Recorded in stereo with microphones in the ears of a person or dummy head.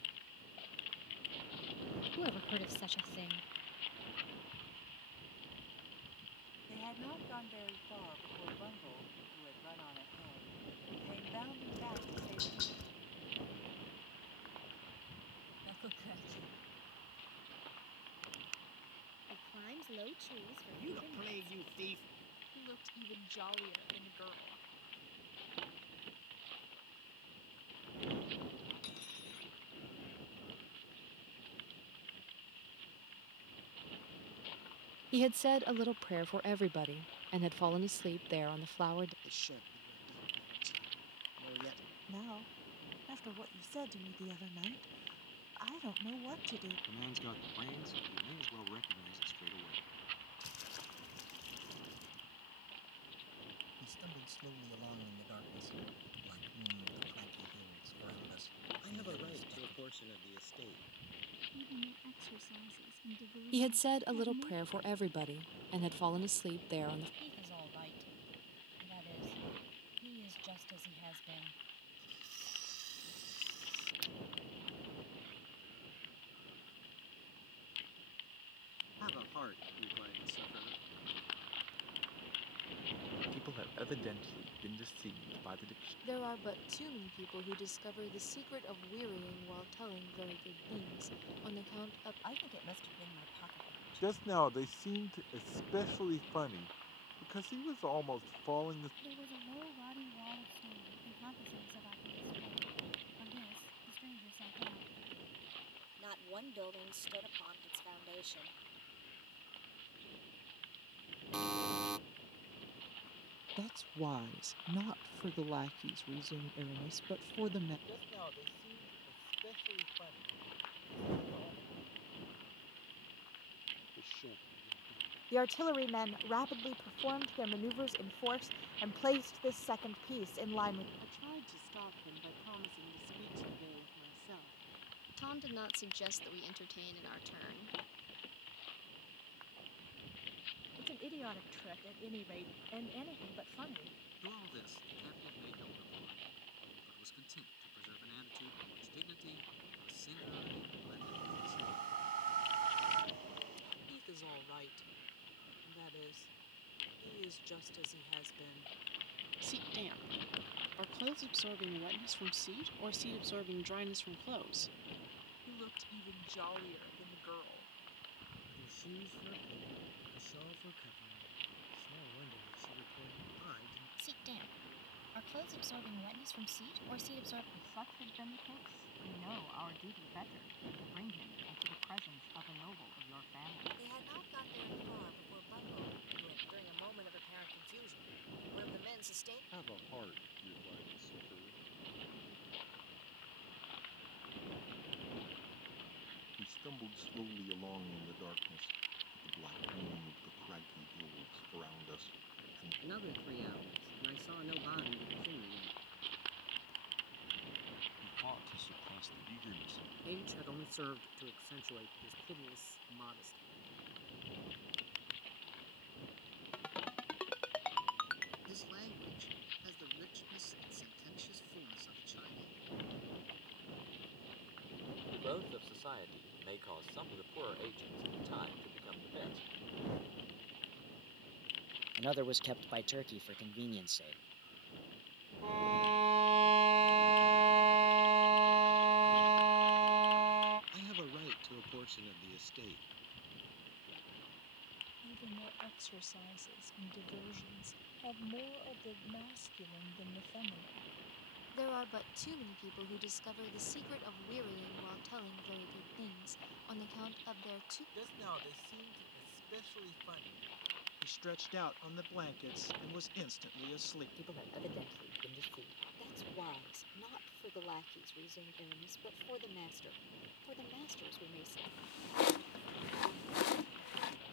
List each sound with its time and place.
2.2 s a woman speaking: 40° left (ahead or behind)
6.7 s a woman speaking: 20° left (ahead or behind)
11.7 s tapping: 80° left
15.6 s a crack: 75° right (ahead or behind)
19.3 s a woman speaking: 35° right (ahead or behind)
20.7 s a man speaking: 40° right (ahead or behind)
22.6 s a woman speaking: 70° left (ahead or behind)
28.8 s cutlery clinking: 55° left (ahead or behind)
35.1 s a woman speaking: 40° right (ahead or behind)
39.2 s a man speaking: 80° right
42.1 s a woman speaking: 20° right (ahead or behind)
46.9 s a man speaking: 30° left (ahead or behind)
50.4 s crumpling: 55° left (ahead or behind)
53.8 s a man speaking: 75° right (ahead or behind)
58.8 s a man speaking: 25° left (ahead or behind)
61.5 s a woman speaking: 55° right (ahead or behind)
63.5 s a woman speaking: 25° right (ahead or behind)
67.2 s a woman speaking: 35° right (ahead or behind)
72.0 s cutlery clinking: 75° right (ahead or behind)
74.0 s a finger snap: 45° right (ahead or behind)
79.0 s a man speaking: 60° left (ahead or behind)
83.3 s a man speaking: 5° right (ahead or behind)
86.0 s a woman speaking: 25° left (ahead or behind)
92.2 s a woman speaking: 20° left (ahead or behind)
94.0 s a man speaking: 15° left (ahead or behind)
99.0 s a woman speaking: 5° right (ahead or behind)
106.0 s a woman speaking: 25° right (ahead or behind)
111.3 s a buzzer: centre (ahead or behind)
113.6 s a woman speaking: 20° right (ahead or behind)
117.9 s a man speaking: 30° left (ahead or behind)
124.0 s a man speaking: 60° left (ahead or behind)
125.3 s a woman speaking: 15° left (ahead or behind)
131.0 s a woman speaking: 85° right
135.2 s a woman speaking: 70° left (ahead or behind)
140.8 s a woman speaking: 10° right (ahead or behind)
144.2 s a man speaking: 70° left (ahead or behind)
151.0 s a whoosh: 45° right (ahead or behind)
153.9 s a woman speaking: 80° left
159.4 s a woman speaking: 40° right (ahead or behind)
165.5 s a woman speaking: 80° left
168.5 s a man speaking: 45° left (ahead or behind)
174.0 s a woman speaking: 40° right (ahead or behind)
177.5 s a woman speaking: 10° right (ahead or behind)
183.8 s a woman speaking: 75° right (ahead or behind)
186.5 s a woman speaking: 80° right
189.5 s a man speaking: 15° left (ahead or behind)
196.4 s a man speaking: 10° right (ahead or behind)
202.8 s a man speaking: 50° right (ahead or behind)
208.0 s a man speaking: 50° left (ahead or behind)
210.1 s a man speaking: 15° right (ahead or behind)
216.5 s a ringtone: 5° left (ahead or behind)
218.5 s a man speaking: 80° right
225.1 s a man speaking: 30° right (ahead or behind)
232.0 s a man speaking: 20° right (ahead or behind)
235.4 s a violin: 35° right (ahead or behind)
240.7 s a man speaking: 30° right (ahead or behind)
245.0 s a woman speaking: 40° left (ahead or behind)
251.5 s a woman speaking: 80° left
257.9 s a man speaking: 85° right
261.0 s a man speaking: 90° left
264.2 s a man speaking: 30° left (ahead or behind)
266.0 s a woman speaking: 40° left (ahead or behind)
271.7 s a drawer: 55° left (ahead or behind)